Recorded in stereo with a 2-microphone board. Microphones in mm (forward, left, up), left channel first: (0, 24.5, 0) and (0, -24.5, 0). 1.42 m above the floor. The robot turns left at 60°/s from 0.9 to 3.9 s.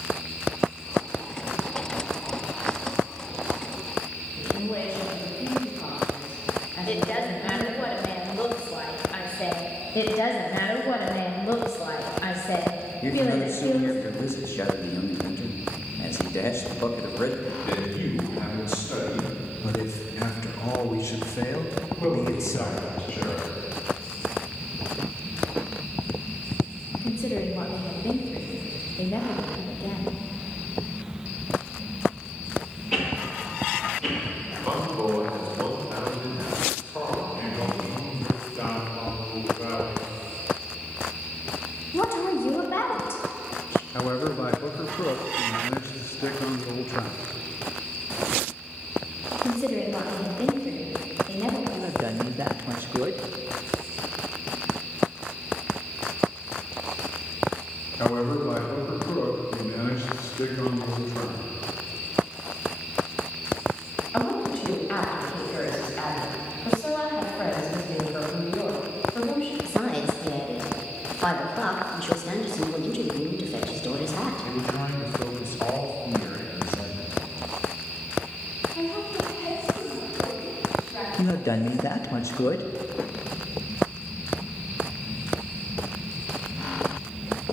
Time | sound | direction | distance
4.4 | a woman speaking | 45° left (ahead or behind) | 1.0 m
6.9 | a woman speaking | 30° left (ahead or behind) | 1.0 m
9.9 | a woman speaking | 70° left (ahead or behind) | 0.7 m
13.0 | a man speaking | 60° left (ahead or behind) | 0.8 m
17.6 | a man speaking | 60° left (ahead or behind) | 2 m
19.6 | a man speaking | 80° left | 0.9 m
21.9 | a man speaking | 40° left (ahead or behind) | 3 m
26.9 | a woman speaking | 55° left (ahead or behind) | 1.2 m
32.9 | a whoosh | 10° left (ahead or behind) | 2 m
34.6 | a man speaking | 30° right (ahead or behind) | 1.9 m
36.9 | a man speaking | 40° left (ahead or behind) | 4 m
41.9 | a woman speaking | 55° left (ahead or behind) | 0.9 m
43.9 | a man speaking | 60° left (ahead or behind) | 0.7 m
49.3 | a woman speaking | 5° left (ahead or behind) | 1.8 m
51.7 | a man speaking | 50° right (ahead or behind) | 0.5 m
58.0 | a man speaking | 75° left (ahead or behind) | 1.3 m
64.1 | a woman speaking | 35° left (ahead or behind) | 2 m
69.6 | a woman speaking | 10° left (ahead or behind) | 1.2 m
74.4 | a man speaking | 50° left (ahead or behind) | 1.1 m
78.8 | a woman speaking | 70° left (ahead or behind) | 3.5 m
81.2 | a man speaking | 75° left (ahead or behind) | 0.5 m